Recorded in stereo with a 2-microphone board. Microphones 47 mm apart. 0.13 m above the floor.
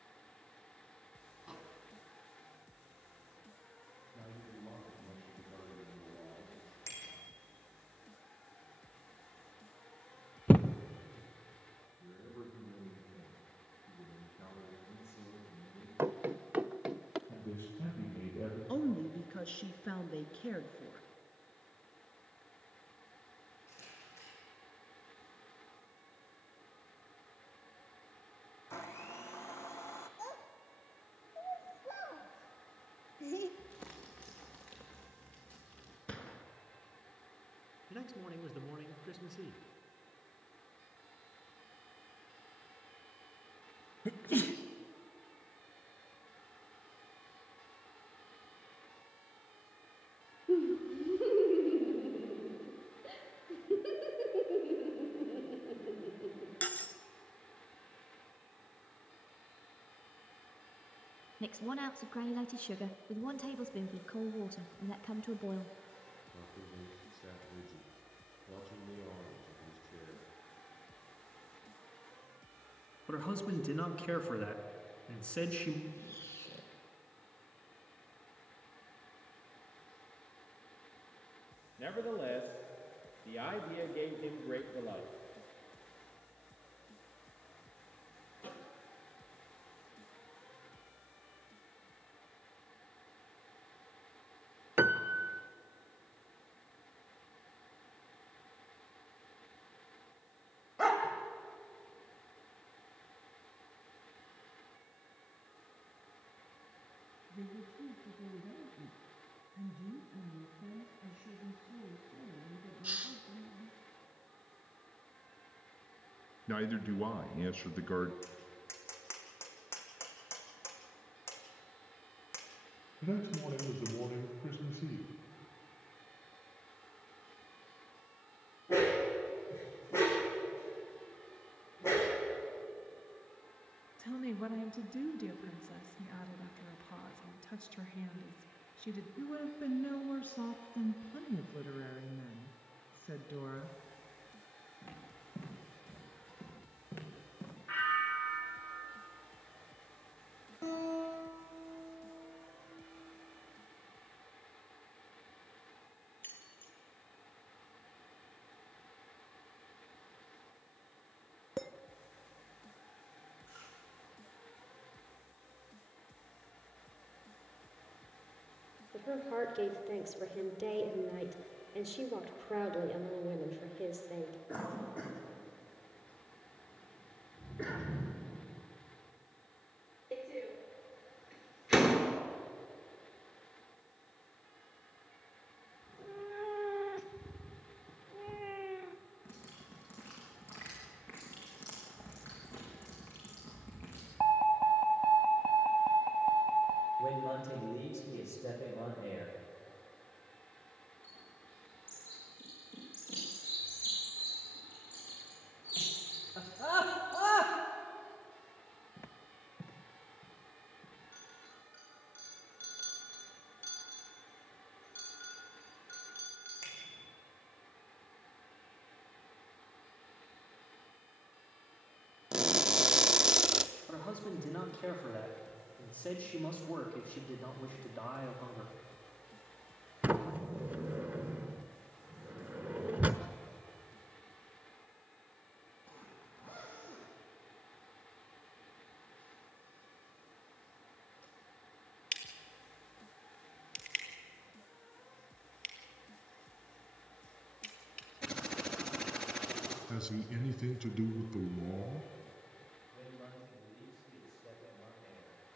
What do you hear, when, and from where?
1.4 s a microwave: 10° right (ahead or behind), 4 m
4.1 s a man speaking: 20° left (ahead or behind), 5 m
6.9 s a bicycle bell: 75° left (ahead or behind), 4.5 m
10.5 s a thud: 35° left (ahead or behind), 0.6 m
12.0 s a man speaking: 70° left (ahead or behind), 6.5 m
16.0 s running footsteps: 55° right (ahead or behind), 0.8 m; by 17.2 s 5° right (ahead or behind), 1.1 m
17.3 s a man speaking: 55° left (ahead or behind), 4.5 m
18.7 s a woman speaking: 20° left (ahead or behind), 1.5 m
23.7 s a camera shutter: 75° left (ahead or behind), 5 m
28.7 s a blender: 75° left (ahead or behind), 1.4 m
30.2 s a child speaking: 70° left (ahead or behind), 1.9 m
33.6 s crumpling: 25° left (ahead or behind), 3 m
36.1 s a gunshot: 25° left (ahead or behind), 1.6 m
37.9 s a man speaking: 10° right (ahead or behind), 1.4 m
44.0 s a sneeze: 45° left (ahead or behind), 1.6 m
50.5 s laughter: 15° left (ahead or behind), 4 m
56.6 s cutlery clinking: 35° left (ahead or behind), 0.9 m
61.4 s a woman speaking: 30° left (ahead or behind), 1.2 m
66.3 s a man speaking: centre (ahead or behind), 5.5 m
73.1 s a man speaking: 25° left (ahead or behind), 1.8 m
75.9 s a squeak: 70° left (ahead or behind), 1.8 m
81.8 s a man speaking: 40° left (ahead or behind), 3 m
88.4 s a microwave: 35° left (ahead or behind), 2.5 m
94.8 s a piano: 60° right (ahead or behind), 0.7 m
100.8 s a dog barking: centre (ahead or behind), 3 m
107.3 s a woman speaking: 20° right (ahead or behind), 2 m
112.8 s a hiss: 30° right (ahead or behind), 1.3 m
116.5 s a man speaking: 30° left (ahead or behind), 1.2 m
118.2 s tapping: 70° left (ahead or behind), 2.5 m
123.0 s a man speaking: 60° left (ahead or behind), 3.5 m
128.7 s a dog barking: 75° left (ahead or behind), 9 m
134.0 s a woman speaking: 25° left (ahead or behind), 1.9 m
139.2 s a woman speaking: 40° left (ahead or behind), 1.5 m
144.8 s footsteps: 55° left (ahead or behind), 6.5 m; by 147.6 s 50° left (ahead or behind), 3 m
147.7 s a bell: 50° left (ahead or behind), 5.5 m
150.6 s a guitar: 70° left (ahead or behind), 8.5 m
156.2 s keys jangling: 45° left (ahead or behind), 2 m
161.6 s a clink: 5° left (ahead or behind), 0.8 m
163.4 s chewing: 50° left (ahead or behind), 5 m
168.9 s a woman speaking: centre (ahead or behind), 3 m
174.5 s a cough: 25° left (ahead or behind), 8 m
180.1 s a door slam: centre (ahead or behind), 1.8 m
185.8 s a cat meowing: 5° right (ahead or behind), 2.0 m
189.2 s dripping: 55° left (ahead or behind), 6.5 m
194.2 s an alarm: 15° left (ahead or behind), 1.3 m
197.0 s a man speaking: 75° left (ahead or behind), 7 m
201.0 s a bird: 45° left (ahead or behind), 9 m
206.4 s a scream: 40° left (ahead or behind), 4.5 m
209.0 s footsteps: 60° left (ahead or behind), 0.9 m; by 211.0 s 75° left (ahead or behind), 3.5 m
211.1 s a clink: 45° left (ahead or behind), 7.5 m
216.6 s a bicycle bell: 70° left (ahead or behind), 5.5 m
222.3 s crushing: 15° right (ahead or behind), 0.9 m
223.9 s a man speaking: 30° left (ahead or behind), 4.5 m
230.0 s a sliding door: 35° right (ahead or behind), 1.0 m
235.9 s a zipper: 35° left (ahead or behind), 4.5 m
242.1 s a crack: 20° left (ahead or behind), 2.5 m
248.2 s typing on a keyboard: 15° left (ahead or behind), 2.5 m
249.9 s a man speaking: 15° right (ahead or behind), 2 m
252.9 s a man speaking: 15° left (ahead or behind), 8.5 m